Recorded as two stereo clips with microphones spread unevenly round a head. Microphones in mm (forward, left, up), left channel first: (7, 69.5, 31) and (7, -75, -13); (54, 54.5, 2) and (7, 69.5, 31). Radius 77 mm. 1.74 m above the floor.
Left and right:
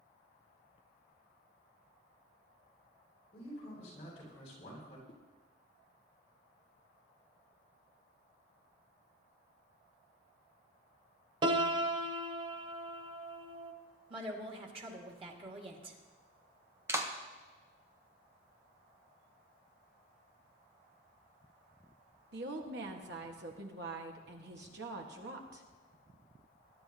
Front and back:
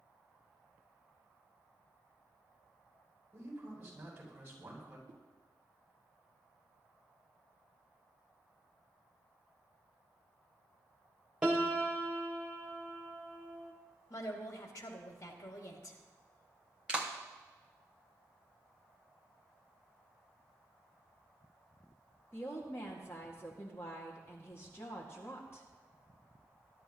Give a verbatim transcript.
Will you promise not to press one foot? Mother won't have trouble with that girl yet. The old man's eyes opened wide and his jaw dropped.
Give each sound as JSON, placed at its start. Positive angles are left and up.
{"t": 3.3, "sound": "a man speaking", "azimuth_deg": 145, "distance_m": 7.0}
{"t": 5.1, "sound": "a whoosh", "azimuth_deg": 145, "distance_m": 2.0}
{"t": 11.4, "sound": "a piano", "azimuth_deg": -160, "distance_m": 0.7}
{"t": 14.1, "sound": "a woman speaking", "azimuth_deg": -35, "distance_m": 2.5}
{"t": 16.9, "sound": "a clap", "azimuth_deg": -175, "distance_m": 1.0}
{"t": 22.3, "sound": "a woman speaking", "azimuth_deg": -85, "distance_m": 1.8}